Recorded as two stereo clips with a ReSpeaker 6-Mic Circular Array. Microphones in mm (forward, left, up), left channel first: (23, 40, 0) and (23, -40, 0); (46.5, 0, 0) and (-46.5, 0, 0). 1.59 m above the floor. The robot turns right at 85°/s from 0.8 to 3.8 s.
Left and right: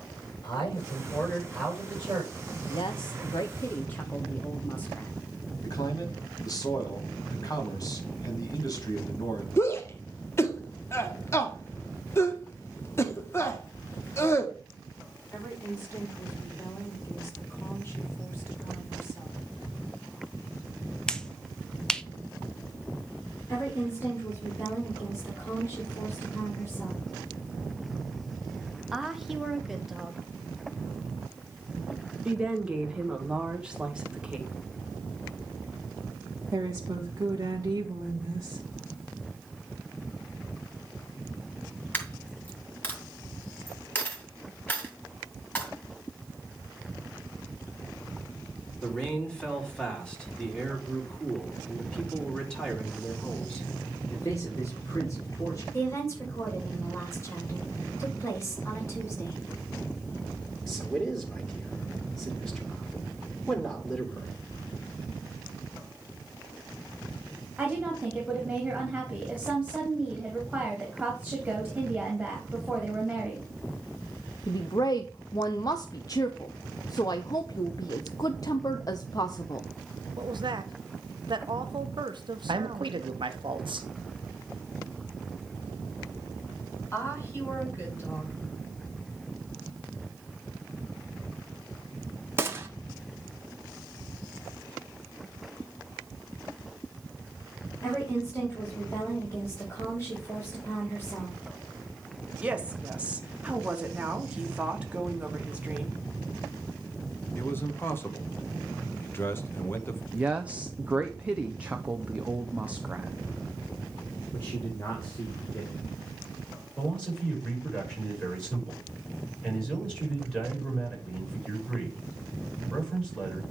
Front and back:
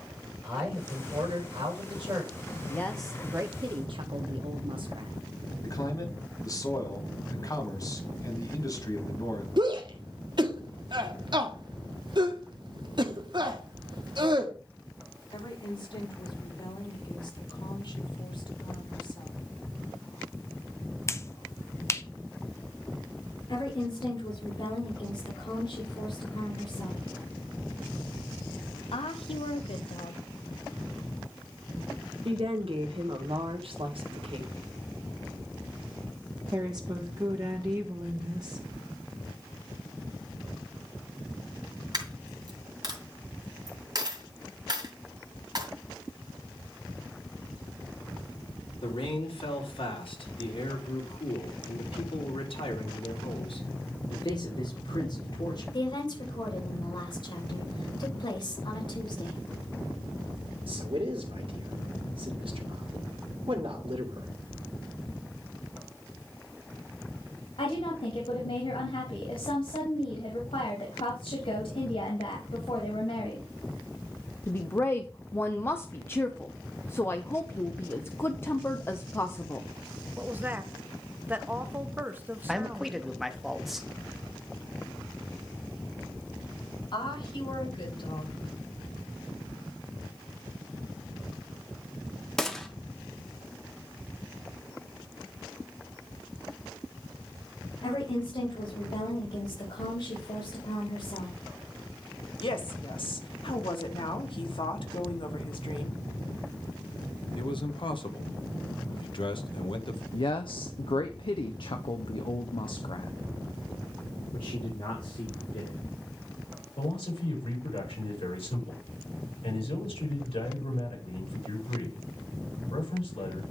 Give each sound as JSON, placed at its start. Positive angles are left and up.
{"t": 0.4, "sound": "a man speaking", "azimuth_deg": 115, "distance_m": 6.0}
{"t": 2.7, "sound": "a woman speaking", "azimuth_deg": 60, "distance_m": 0.7}
{"t": 5.6, "sound": "a man speaking", "azimuth_deg": 50, "distance_m": 3.0}
{"t": 9.6, "sound": "a shout", "azimuth_deg": 145, "distance_m": 1.5}
{"t": 15.3, "sound": "a woman speaking", "azimuth_deg": 30, "distance_m": 4.0}
{"t": 21.1, "sound": "a finger snap", "azimuth_deg": 15, "distance_m": 0.7}
{"t": 23.5, "sound": "a woman speaking", "azimuth_deg": 35, "distance_m": 4.5}
{"t": 28.9, "sound": "a woman speaking", "azimuth_deg": -5, "distance_m": 0.6}
{"t": 32.2, "sound": "a woman speaking", "azimuth_deg": -170, "distance_m": 1.7}
{"t": 36.5, "sound": "a woman speaking", "azimuth_deg": -140, "distance_m": 1.4}
{"t": 41.9, "sound": "a dropped coin", "azimuth_deg": 155, "distance_m": 2.5}
{"t": 48.8, "sound": "a man speaking", "azimuth_deg": 10, "distance_m": 3.0}
{"t": 54.1, "sound": "a man speaking", "azimuth_deg": 35, "distance_m": 4.5}
{"t": 55.7, "sound": "a woman speaking", "azimuth_deg": 35, "distance_m": 4.0}
{"t": 60.7, "sound": "a man speaking", "azimuth_deg": 170, "distance_m": 2.5}
{"t": 67.6, "sound": "a woman speaking", "azimuth_deg": -10, "distance_m": 2.5}
{"t": 74.5, "sound": "a woman speaking", "azimuth_deg": 60, "distance_m": 0.7}
{"t": 80.2, "sound": "a woman speaking", "azimuth_deg": -110, "distance_m": 1.1}
{"t": 82.5, "sound": "a man speaking", "azimuth_deg": -90, "distance_m": 1.0}
{"t": 86.9, "sound": "a woman speaking", "azimuth_deg": 30, "distance_m": 5.5}
{"t": 92.4, "sound": "a gunshot", "azimuth_deg": -80, "distance_m": 1.2}
{"t": 97.8, "sound": "a woman speaking", "azimuth_deg": 30, "distance_m": 4.5}
{"t": 102.4, "sound": "a woman speaking", "azimuth_deg": -15, "distance_m": 1.7}
{"t": 107.3, "sound": "a man speaking", "azimuth_deg": 25, "distance_m": 1.3}
{"t": 110.1, "sound": "a woman speaking", "azimuth_deg": -20, "distance_m": 0.6}
{"t": 114.3, "sound": "a man speaking", "azimuth_deg": 25, "distance_m": 2.0}
{"t": 116.8, "sound": "a man speaking", "azimuth_deg": 10, "distance_m": 6.0}